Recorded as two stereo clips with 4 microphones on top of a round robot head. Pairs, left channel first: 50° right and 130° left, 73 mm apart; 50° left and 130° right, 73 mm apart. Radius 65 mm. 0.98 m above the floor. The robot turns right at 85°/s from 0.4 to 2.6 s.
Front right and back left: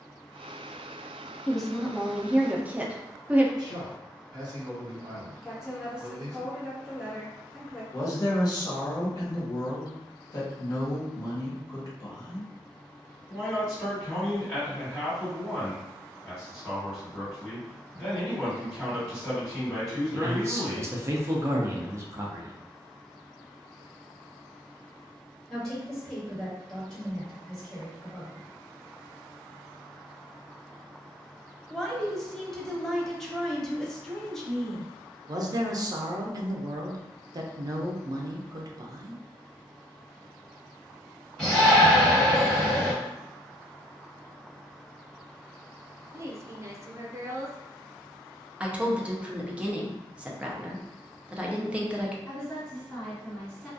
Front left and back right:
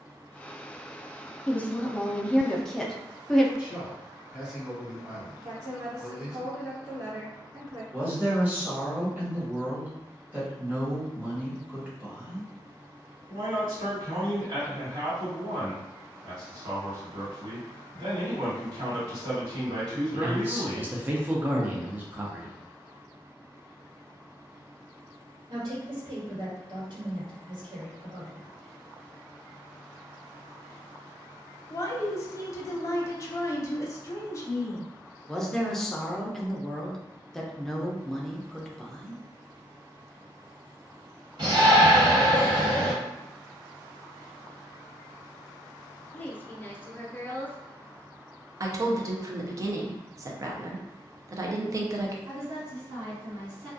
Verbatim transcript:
He was not long in hearing of Kit, who had shot, passing over the island. Captain Levison folded up the letter and clicked. Was there a sorrow in the world that no money could buy? Why not start counting at a half of one? Asked the Sawhorse of Brooksweed. Then anyone can count up to seventeen by twos very easily. As the faithful guardian of his property. Now take this paper that Doctor Manette has carried above him. Why do you seem to delight in trying to estrange me? Was there a sorrow in the world that no money could buy? Please be nice to her, girls. I told the Duke from the beginning, said Radler, that I didn't think that I could... I was let decide for myself.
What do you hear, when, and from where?
1.5 s a woman speaking: 20° left, 0.5 m; by 3.5 s 120° left, 0.5 m
3.6 s a man speaking: 155° left, 1.3 m
5.4 s a woman speaking: 150° right, 1.3 m
7.9 s a woman speaking: 70° right, 1.3 m
13.3 s a man speaking: 125° right, 1.7 m
20.1 s a man speaking: 170° left, 0.5 m
25.5 s a woman speaking: 130° right, 1.5 m
31.7 s a woman speaking: 30° left, 0.7 m
35.3 s a woman speaking: 130° left, 0.6 m
41.4 s a shout: 125° right, 1.8 m
46.1 s a woman speaking: 105° left, 0.6 m
48.6 s a woman speaking: 160° right, 0.6 m
52.3 s a woman speaking: 130° right, 1.9 m